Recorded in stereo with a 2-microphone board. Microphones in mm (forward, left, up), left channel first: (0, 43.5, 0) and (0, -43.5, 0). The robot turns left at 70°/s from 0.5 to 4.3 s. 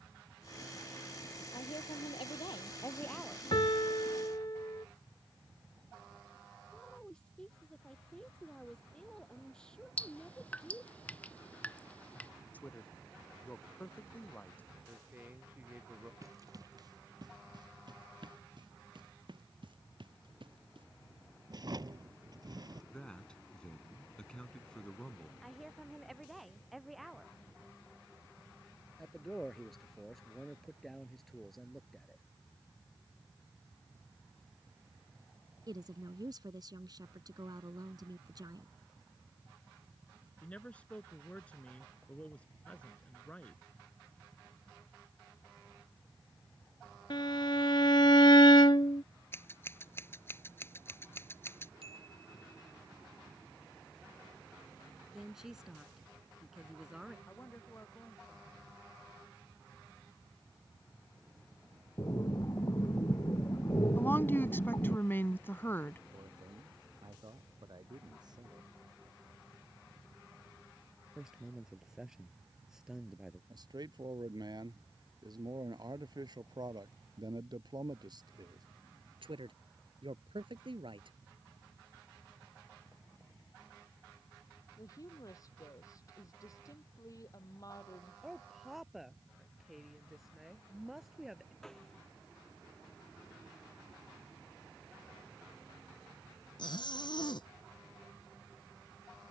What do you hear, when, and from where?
1.5 s a woman speaking: 130° left; by 3.5 s 5° right
3.5 s a piano: 105° left; by 4.8 s 50° left
6.7 s a woman speaking: 10° left (ahead or behind)
10.0 s dripping: 15° left (ahead or behind)
12.5 s a man speaking: 15° left (ahead or behind)
14.9 s a man speaking: 20° right (ahead or behind)
16.2 s running footsteps: 40° right (ahead or behind); by 20.9 s 65° right (ahead or behind)
21.5 s a drawer: 50° right (ahead or behind)
22.9 s a man speaking: 10° left (ahead or behind)
25.4 s a woman speaking: centre (ahead or behind)
29.0 s a man speaking: 5° left (ahead or behind)
35.7 s a woman speaking: 45° right (ahead or behind)
40.4 s a man speaking: 15° left (ahead or behind)
47.1 s a violin: 60° left (ahead or behind)
49.3 s scissors: 25° left (ahead or behind)
51.8 s a chime: 80° right
55.1 s a woman speaking: 5° right (ahead or behind)
57.3 s a woman speaking: 20° left (ahead or behind)
62.0 s breathing: 40° left (ahead or behind)
64.0 s a woman speaking: 25° left (ahead or behind)
66.1 s a man speaking: 50° right (ahead or behind)
71.2 s a man speaking: 5° right (ahead or behind)
73.5 s a man speaking: 50° right (ahead or behind)
79.2 s a man speaking: 65° right (ahead or behind)
84.8 s a woman speaking: 40° left (ahead or behind)
88.2 s a woman speaking: 5° right (ahead or behind)
91.6 s a snare drum: 5° left (ahead or behind)
96.6 s a zipper: 55° left (ahead or behind)